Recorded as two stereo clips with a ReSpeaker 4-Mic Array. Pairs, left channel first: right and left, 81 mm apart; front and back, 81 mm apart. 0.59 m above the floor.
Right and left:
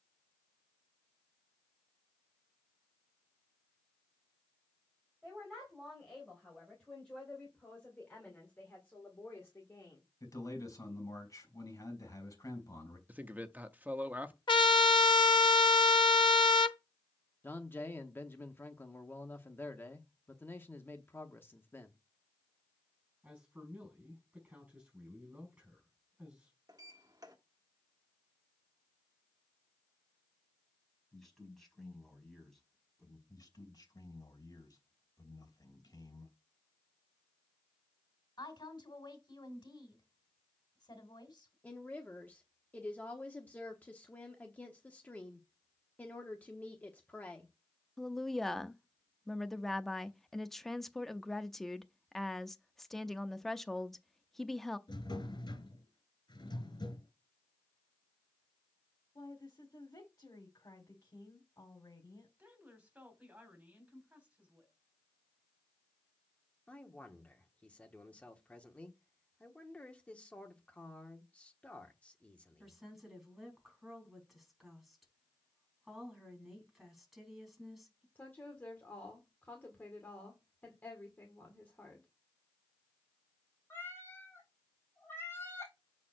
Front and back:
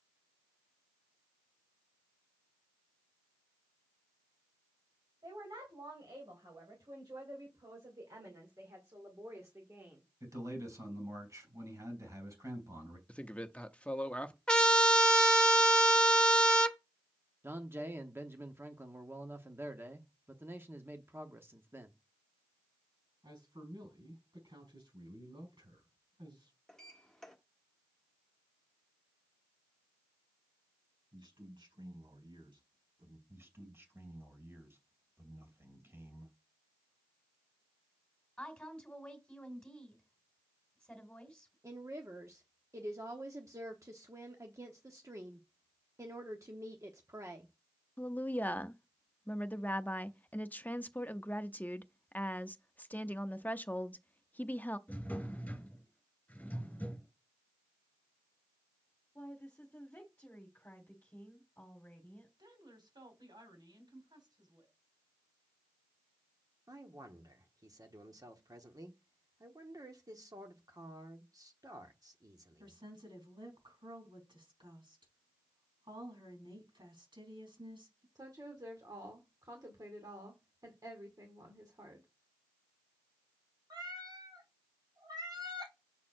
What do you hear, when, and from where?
5.2 s a woman speaking: straight behind, 4 m; by 10.0 s 130° right, 1.8 m
10.2 s a man speaking: 135° right, 3.5 m
13.1 s a man speaking: 55° left, 0.7 m
14.5 s a trumpet: 80° right, 0.7 m
17.4 s a man speaking: 140° right, 0.9 m
23.2 s a man speaking: 160° left, 4.5 m
26.7 s a sliding door: 80° left, 1.3 m
31.1 s a man speaking: 175° right, 4.5 m
33.3 s a man speaking: 125° right, 3 m
38.4 s a woman speaking: 80° right, 2.5 m
41.6 s a woman speaking: 155° right, 0.9 m
48.0 s a woman speaking: 10° right, 0.6 m
54.9 s a drawer: 70° right, 2.5 m
59.1 s a woman speaking: 65° right, 1.8 m
62.4 s a woman speaking: 160° left, 3.5 m
66.7 s a man speaking: 160° right, 1.4 m
72.6 s a woman speaking: 175° left, 4 m
78.2 s a woman speaking: 155° right, 1.9 m
83.7 s a cat meowing: 155° right, 3 m